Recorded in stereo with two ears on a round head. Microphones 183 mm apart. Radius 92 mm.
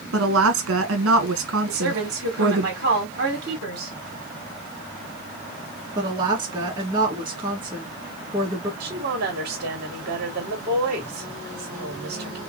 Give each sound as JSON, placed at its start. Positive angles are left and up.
{"t": 0.1, "sound": "a woman speaking", "side_deg": -70, "distance_m": 1.6}
{"t": 1.7, "sound": "a woman speaking", "side_deg": -50, "distance_m": 2.5}
{"t": 6.0, "sound": "a woman speaking", "side_deg": -20, "distance_m": 2.0}
{"t": 8.8, "sound": "a woman speaking", "side_deg": -50, "distance_m": 2.5}